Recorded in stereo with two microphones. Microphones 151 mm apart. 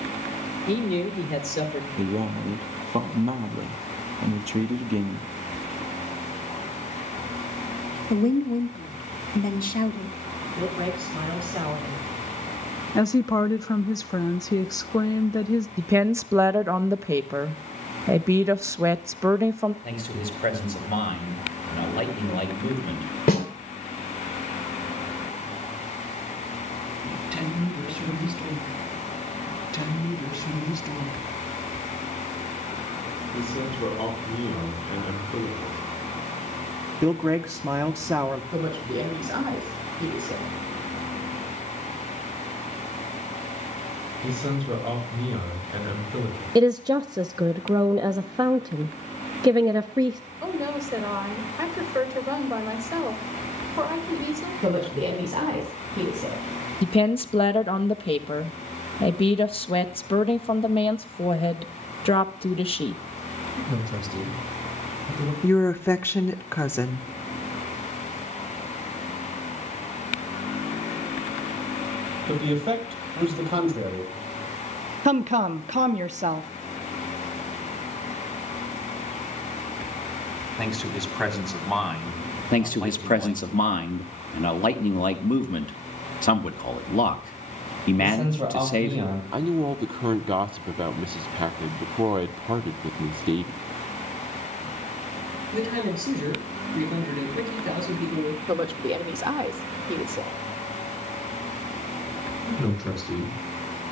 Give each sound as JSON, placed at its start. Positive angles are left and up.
{"t": 0.7, "sound": "a man speaking", "side_deg": 80, "distance_m": 2.0}
{"t": 2.0, "sound": "a man speaking", "side_deg": -45, "distance_m": 1.0}
{"t": 8.1, "sound": "a woman speaking", "side_deg": 65, "distance_m": 1.5}
{"t": 10.6, "sound": "a man speaking", "side_deg": -35, "distance_m": 7.0}
{"t": 12.9, "sound": "a woman speaking", "side_deg": 25, "distance_m": 0.5}
{"t": 15.8, "sound": "a woman speaking", "side_deg": -20, "distance_m": 0.7}
{"t": 19.8, "sound": "a man speaking", "side_deg": 75, "distance_m": 3.5}
{"t": 23.3, "sound": "a snare drum", "side_deg": 75, "distance_m": 2.5}
{"t": 27.1, "sound": "a woman speaking", "side_deg": -10, "distance_m": 5.0}
{"t": 29.5, "sound": "a woman speaking", "side_deg": 25, "distance_m": 3.0}
{"t": 33.3, "sound": "a man speaking", "side_deg": 40, "distance_m": 9.0}
{"t": 37.0, "sound": "a man speaking", "side_deg": -20, "distance_m": 0.8}
{"t": 38.5, "sound": "a woman speaking", "side_deg": -30, "distance_m": 7.5}
{"t": 44.2, "sound": "a man speaking", "side_deg": -35, "distance_m": 7.0}
{"t": 46.5, "sound": "a woman speaking", "side_deg": -25, "distance_m": 0.6}
{"t": 50.4, "sound": "a woman speaking", "side_deg": -25, "distance_m": 3.5}
{"t": 54.6, "sound": "a woman speaking", "side_deg": -50, "distance_m": 4.5}
{"t": 56.8, "sound": "a woman speaking", "side_deg": 40, "distance_m": 0.9}
{"t": 63.6, "sound": "a man speaking", "side_deg": -30, "distance_m": 5.5}
{"t": 65.4, "sound": "a woman speaking", "side_deg": 15, "distance_m": 1.0}
{"t": 72.3, "sound": "a man speaking", "side_deg": -45, "distance_m": 4.5}
{"t": 75.0, "sound": "a woman speaking", "side_deg": -50, "distance_m": 0.8}
{"t": 80.6, "sound": "a man speaking", "side_deg": 0, "distance_m": 3.5}
{"t": 82.5, "sound": "a man speaking", "side_deg": 60, "distance_m": 1.4}
{"t": 88.0, "sound": "a man speaking", "side_deg": -40, "distance_m": 5.0}
{"t": 89.3, "sound": "a man speaking", "side_deg": -35, "distance_m": 0.7}
{"t": 95.5, "sound": "a man speaking", "side_deg": -70, "distance_m": 8.5}
{"t": 98.5, "sound": "a woman speaking", "side_deg": -35, "distance_m": 1.7}
{"t": 102.5, "sound": "a man speaking", "side_deg": -5, "distance_m": 10.0}